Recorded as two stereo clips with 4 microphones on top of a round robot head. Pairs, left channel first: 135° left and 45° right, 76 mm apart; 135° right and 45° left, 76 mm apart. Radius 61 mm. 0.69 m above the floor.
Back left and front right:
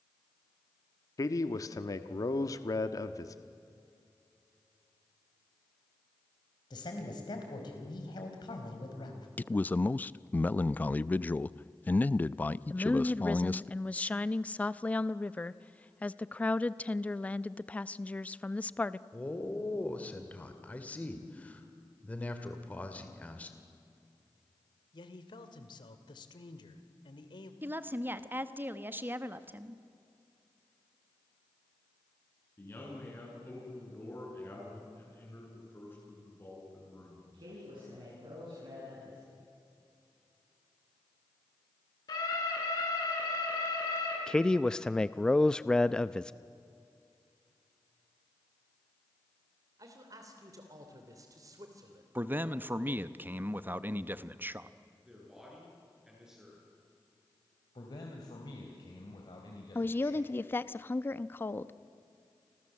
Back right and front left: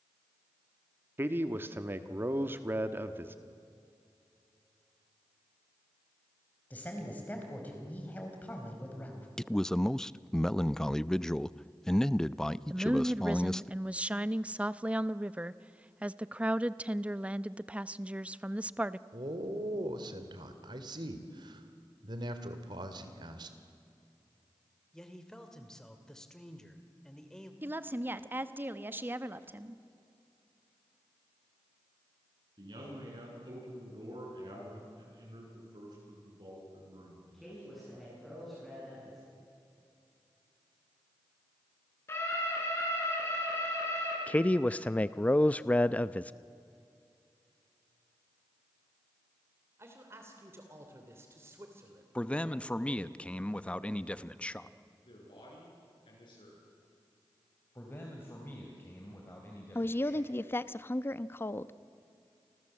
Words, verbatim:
Katie was to make Rose red a visit. It was a most melancholy vigil, and ended by each of us falling asleep. The moon had risen and was shining softly on the river as the crowded tender landed the passengers from the Spartacus. "Oh," said Todd, "I see." Then after a pause he asked, Yet he felt himself the stranger, and the alien. He loves him yet as dearly as she ever loved him. The young man opened the door of the alley and entered the first of the vaulted rooms. Katie was to make Rose red a visit. Katie was to make Rose red a visit. I shall ask you to alter this to Switzerland. For them and for me it came without any definite shock. Their body and this earth. For them and for me it came without any definite I was yielding shock. to the effects of hunger and cold.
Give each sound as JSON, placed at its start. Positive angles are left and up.
{"t": 1.2, "sound": "a man speaking", "azimuth_deg": 105, "distance_m": 1.2}
{"t": 6.7, "sound": "a man speaking", "azimuth_deg": 155, "distance_m": 4.5}
{"t": 9.4, "sound": "a man speaking", "azimuth_deg": 150, "distance_m": 0.5}
{"t": 12.7, "sound": "a woman speaking", "azimuth_deg": 90, "distance_m": 0.6}
{"t": 19.1, "sound": "a man speaking", "azimuth_deg": 65, "distance_m": 2.5}
{"t": 24.9, "sound": "a man speaking", "azimuth_deg": 145, "distance_m": 2.5}
{"t": 27.6, "sound": "a woman speaking", "azimuth_deg": 0, "distance_m": 1.2}
{"t": 32.6, "sound": "a man speaking", "azimuth_deg": 75, "distance_m": 9.0}
{"t": 37.3, "sound": "a man speaking", "azimuth_deg": -45, "distance_m": 8.5}
{"t": 42.1, "sound": "a scream", "azimuth_deg": 170, "distance_m": 8.5}
{"t": 44.3, "sound": "a man speaking", "azimuth_deg": -165, "distance_m": 0.5}
{"t": 49.8, "sound": "a man speaking", "azimuth_deg": -10, "distance_m": 3.0}
{"t": 52.1, "sound": "a man speaking", "azimuth_deg": -75, "distance_m": 0.9}
{"t": 55.0, "sound": "a man speaking", "azimuth_deg": -130, "distance_m": 9.5}
{"t": 57.8, "sound": "a man speaking", "azimuth_deg": 165, "distance_m": 3.5}
{"t": 59.8, "sound": "a woman speaking", "azimuth_deg": 180, "distance_m": 0.8}